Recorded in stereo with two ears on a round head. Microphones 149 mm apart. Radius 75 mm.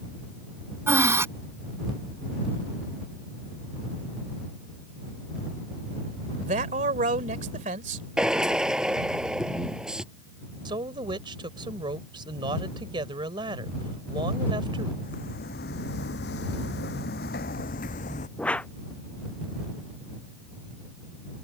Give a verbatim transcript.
That our row next to the fence. So the witch took some ropes and knotted together a ladder, long enough to...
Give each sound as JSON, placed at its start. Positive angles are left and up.
{"t": 0.9, "sound": "breathing", "side_deg": -15}
{"t": 6.5, "sound": "a man speaking", "side_deg": -45}
{"t": 8.2, "sound": "a drill", "side_deg": -5}
{"t": 10.7, "sound": "a woman speaking", "side_deg": -30}
{"t": 15.0, "sound": "footsteps", "side_deg": 60}
{"t": 18.4, "sound": "a whoosh", "side_deg": 5}